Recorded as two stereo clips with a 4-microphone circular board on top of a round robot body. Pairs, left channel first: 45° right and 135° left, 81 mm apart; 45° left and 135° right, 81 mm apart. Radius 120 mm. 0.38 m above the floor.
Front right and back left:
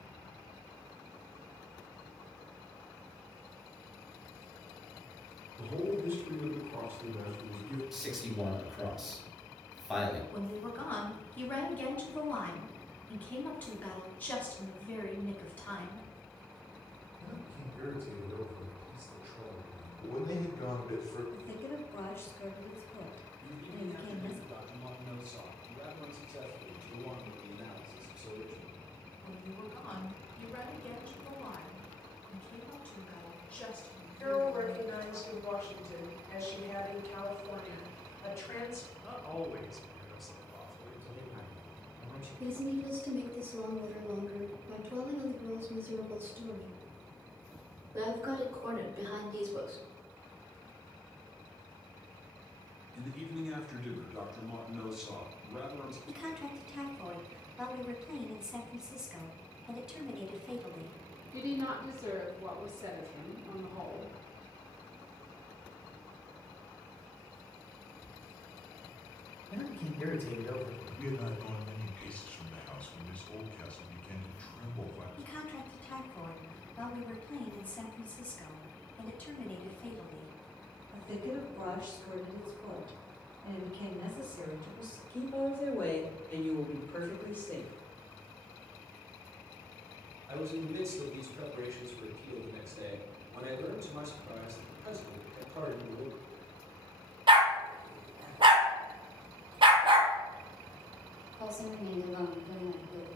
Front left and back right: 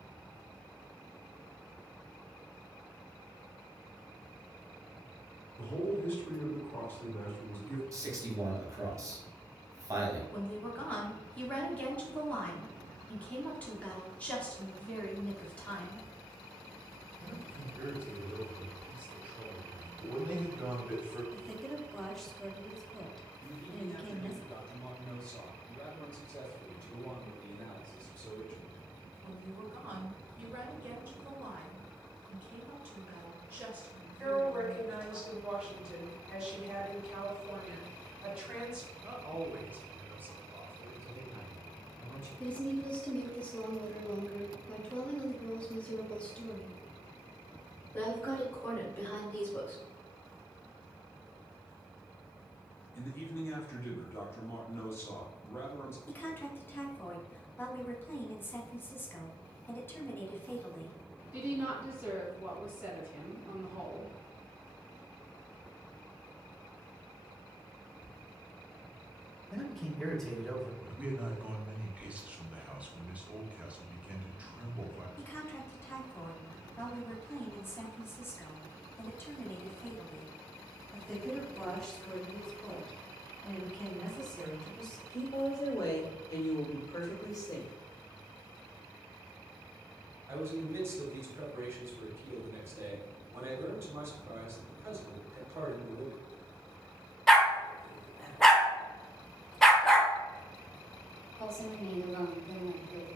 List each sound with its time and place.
5.6 s a man speaking: 95° left, 1.6 m
7.9 s a man speaking: 140° right, 1.0 m
10.3 s a woman speaking: 5° right, 1.2 m
17.2 s a man speaking: 170° left, 1.1 m
20.0 s a man speaking: 65° right, 1.2 m
21.3 s a woman speaking: 40° right, 0.8 m
23.4 s a man speaking: 90° left, 1.5 m
29.2 s a woman speaking: 95° right, 1.0 m
34.2 s a woman speaking: 65° right, 1.7 m
39.0 s a man speaking: 135° right, 0.8 m
41.0 s a man speaking: straight behind, 1.0 m
42.4 s a woman speaking: 105° left, 0.9 m
47.9 s a woman speaking: 105° left, 1.7 m
52.9 s a man speaking: 55° left, 1.2 m
56.1 s a woman speaking: 60° left, 0.9 m
61.3 s a woman speaking: 170° left, 1.7 m
68.0 s a squeak: 15° left, 0.9 m
69.5 s a man speaking: 35° right, 1.1 m
70.8 s a man speaking: 90° right, 0.8 m
75.2 s a woman speaking: 10° left, 1.1 m
80.9 s a woman speaking: 130° left, 1.9 m
85.1 s a woman speaking: 15° left, 1.2 m
90.3 s a man speaking: 175° left, 1.2 m
97.3 s a dog barking: 130° left, 0.6 m
101.3 s a woman speaking: 120° left, 1.8 m